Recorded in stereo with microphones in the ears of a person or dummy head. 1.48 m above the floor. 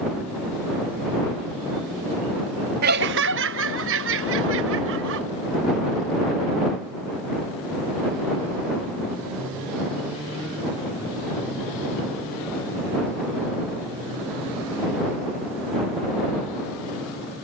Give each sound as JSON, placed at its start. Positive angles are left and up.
{"t": 2.8, "sound": "laughter", "side_deg": -50}